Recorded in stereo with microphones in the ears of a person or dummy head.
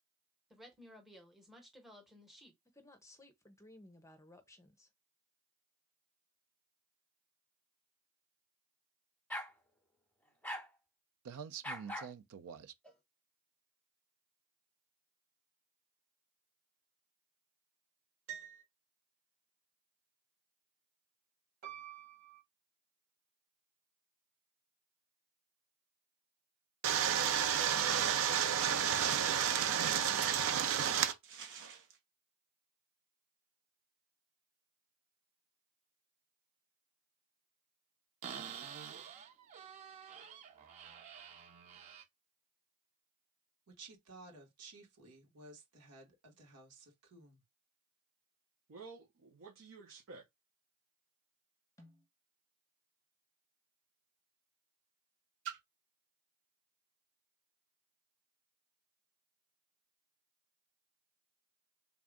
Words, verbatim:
The red mirabile is much developed in the sheep. I could not sleep for dreaming about eruptions. The huntsman thanked the wise What she thought of chiefly was the head of the House of Coombe. Well, what do you expect?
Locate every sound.
0.5 s a woman speaking: centre (ahead or behind), 1.2 m
2.6 s a woman speaking: 15° left (ahead or behind), 0.8 m
9.3 s a dog barking: 10° left (ahead or behind), 0.8 m
11.2 s a man speaking: 75° right (ahead or behind), 0.6 m
12.8 s a cowbell: 5° left (ahead or behind), 0.8 m
18.3 s a piano: 70° right (ahead or behind), 2.5 m
21.6 s a piano: 50° right (ahead or behind), 1.7 m
26.8 s crushing: 70° right (ahead or behind), 0.8 m
31.2 s crumpling: 65° right (ahead or behind), 1.2 m
38.2 s a cupboard door: 35° right (ahead or behind), 0.7 m
43.7 s a woman speaking: 85° right, 2 m
48.7 s a man speaking: 70° right (ahead or behind), 1.2 m
51.8 s a snare drum: 20° left (ahead or behind), 1.4 m
55.5 s a splash: 75° right (ahead or behind), 2.5 m